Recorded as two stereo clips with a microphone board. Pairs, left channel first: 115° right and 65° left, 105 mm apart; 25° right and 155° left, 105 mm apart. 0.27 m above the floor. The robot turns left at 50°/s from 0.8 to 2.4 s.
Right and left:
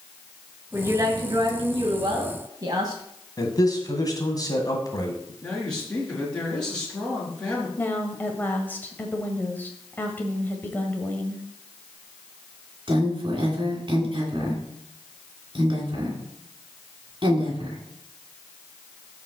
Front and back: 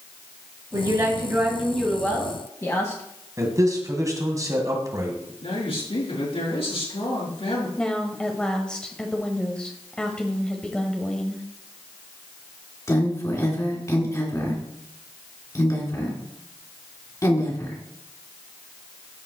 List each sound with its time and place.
0.7 s a woman speaking: 110° left, 2 m; by 3.0 s 30° left, 2 m
3.4 s a man speaking: 155° right, 2 m
5.4 s a man speaking: 30° right, 4.5 m
7.8 s a woman speaking: 85° right, 1.5 m
12.9 s a woman speaking: 35° left, 2.5 m